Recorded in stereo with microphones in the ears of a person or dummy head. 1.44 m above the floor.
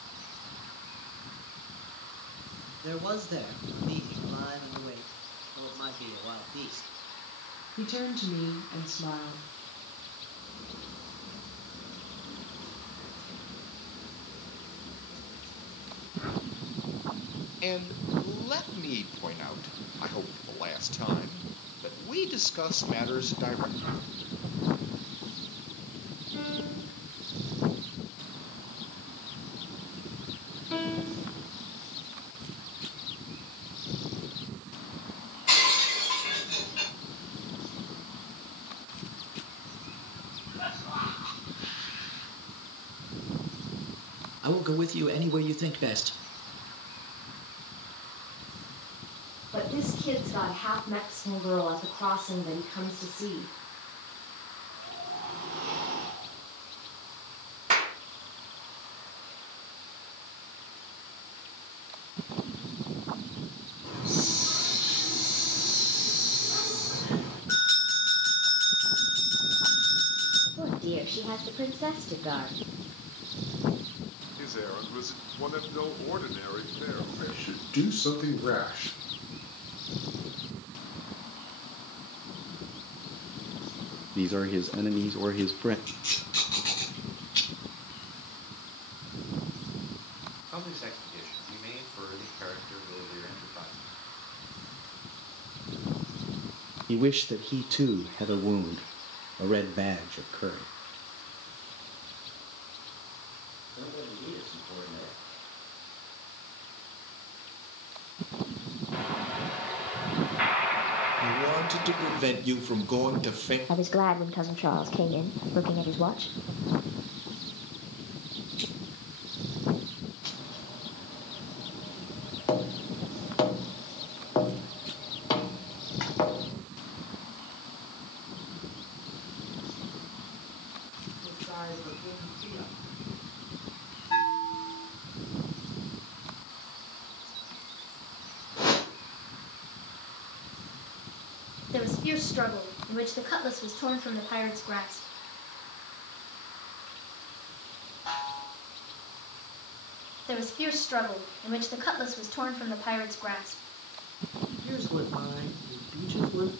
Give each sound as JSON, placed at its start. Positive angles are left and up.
{"t": 2.8, "sound": "a man speaking", "side_deg": -65, "distance_m": 1.5}
{"t": 7.8, "sound": "a woman speaking", "side_deg": 55, "distance_m": 1.7}
{"t": 10.3, "sound": "a crack", "side_deg": 20, "distance_m": 7.0}
{"t": 16.2, "sound": "a whoosh", "side_deg": 10, "distance_m": 8.5}
{"t": 17.6, "sound": "a man speaking", "side_deg": 50, "distance_m": 1.0}
{"t": 23.8, "sound": "a whoosh", "side_deg": -45, "distance_m": 1.8}
{"t": 26.3, "sound": "a piano", "side_deg": 45, "distance_m": 5.0}
{"t": 30.7, "sound": "a piano", "side_deg": 5, "distance_m": 1.7}
{"t": 35.5, "sound": "breaking glass", "side_deg": 40, "distance_m": 6.5}
{"t": 40.5, "sound": "a cough", "side_deg": 25, "distance_m": 4.0}
{"t": 44.4, "sound": "a man speaking", "side_deg": -70, "distance_m": 1.1}
{"t": 49.5, "sound": "a woman speaking", "side_deg": 25, "distance_m": 5.5}
{"t": 54.7, "sound": "a whoosh", "side_deg": -50, "distance_m": 1.4}
{"t": 57.7, "sound": "a clap", "side_deg": -40, "distance_m": 2.5}
{"t": 63.8, "sound": "a hiss", "side_deg": 25, "distance_m": 7.5}
{"t": 67.5, "sound": "a bell", "side_deg": 15, "distance_m": 3.0}
{"t": 70.6, "sound": "a woman speaking", "side_deg": -20, "distance_m": 1.1}
{"t": 74.4, "sound": "a man speaking", "side_deg": 70, "distance_m": 1.4}
{"t": 77.2, "sound": "a man speaking", "side_deg": 50, "distance_m": 2.0}
{"t": 84.2, "sound": "a man speaking", "side_deg": -5, "distance_m": 0.6}
{"t": 85.9, "sound": "tape being pulled", "side_deg": 20, "distance_m": 7.0}
{"t": 90.5, "sound": "a man speaking", "side_deg": -10, "distance_m": 2.5}
{"t": 96.9, "sound": "a man speaking", "side_deg": -35, "distance_m": 0.6}
{"t": 103.8, "sound": "a man speaking", "side_deg": 45, "distance_m": 5.0}
{"t": 108.9, "sound": "an explosion", "side_deg": -5, "distance_m": 2.5}
{"t": 111.2, "sound": "a man speaking", "side_deg": -35, "distance_m": 1.7}
{"t": 113.7, "sound": "a woman speaking", "side_deg": 80, "distance_m": 0.6}
{"t": 118.6, "sound": "scissors", "side_deg": 30, "distance_m": 1.4}
{"t": 120.2, "sound": "tapping", "side_deg": 25, "distance_m": 1.4}
{"t": 126.0, "sound": "a splash", "side_deg": 60, "distance_m": 2.5}
{"t": 131.2, "sound": "a woman speaking", "side_deg": 10, "distance_m": 6.5}
{"t": 134.1, "sound": "a bell", "side_deg": 25, "distance_m": 5.0}
{"t": 138.6, "sound": "a whoosh", "side_deg": 20, "distance_m": 2.0}
{"t": 141.7, "sound": "a woman speaking", "side_deg": 55, "distance_m": 2.5}
{"t": 148.1, "sound": "a snare drum", "side_deg": 30, "distance_m": 8.5}
{"t": 150.3, "sound": "a woman speaking", "side_deg": 10, "distance_m": 3.0}
{"t": 154.6, "sound": "a woman speaking", "side_deg": -65, "distance_m": 1.8}